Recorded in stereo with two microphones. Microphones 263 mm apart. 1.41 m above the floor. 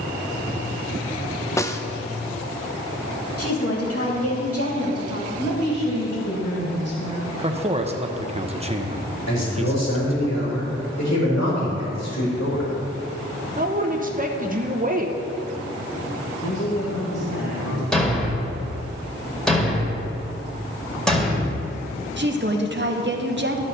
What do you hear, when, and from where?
1.6 s a snare drum: 10° left (ahead or behind), 0.5 m
3.4 s a woman speaking: 60° left (ahead or behind), 2.5 m
5.4 s a woman speaking: 40° left (ahead or behind), 3 m
7.4 s a man speaking: 25° right (ahead or behind), 0.8 m
9.3 s a man speaking: 85° left, 3 m
13.6 s a man speaking: 30° right (ahead or behind), 0.8 m
16.4 s a man speaking: 55° left (ahead or behind), 1.8 m
17.9 s a thud: centre (ahead or behind), 2.0 m
22.2 s a woman speaking: 45° right (ahead or behind), 0.9 m